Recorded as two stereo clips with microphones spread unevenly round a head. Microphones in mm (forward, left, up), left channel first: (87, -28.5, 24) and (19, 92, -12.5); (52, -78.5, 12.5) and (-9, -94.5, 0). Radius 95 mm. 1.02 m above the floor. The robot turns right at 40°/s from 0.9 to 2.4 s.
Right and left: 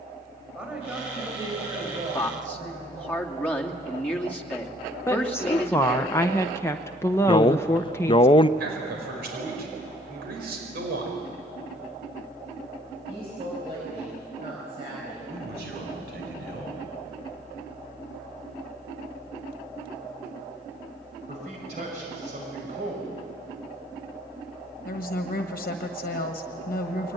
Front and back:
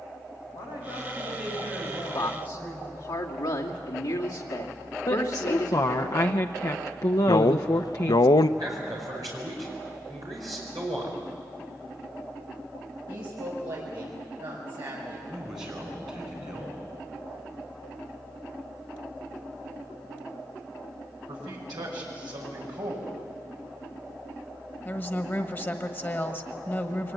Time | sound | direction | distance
0.6 | a woman speaking | 35° left | 6 m
1.9 | a man speaking | 5° left | 2.5 m
5.1 | a woman speaking | 20° left | 0.9 m
7.3 | a man speaking | 5° right | 0.7 m
8.6 | a man speaking | 140° left | 5 m
13.1 | a woman speaking | 175° right | 5 m
15.3 | a man speaking | 155° left | 6.5 m
21.3 | a man speaking | 175° left | 6 m
24.9 | a woman speaking | 45° right | 1.4 m